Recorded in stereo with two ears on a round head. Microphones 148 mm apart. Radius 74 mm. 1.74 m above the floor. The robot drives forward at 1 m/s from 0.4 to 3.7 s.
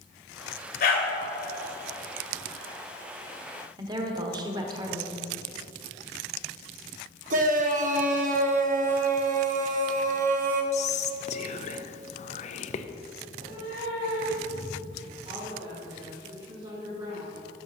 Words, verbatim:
And therewithal she wept heartily. Student reading.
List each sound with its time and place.
0.8 s a dog barking: 55° left (ahead or behind), 2.5 m
3.8 s a woman speaking: 25° right (ahead or behind), 1.2 m
7.3 s a shout: 50° right (ahead or behind), 1.5 m
10.7 s whispering: 45° left (ahead or behind), 0.7 m
13.2 s a cat meowing: 55° right (ahead or behind), 3.5 m
15.2 s a woman speaking: 30° right (ahead or behind), 2.5 m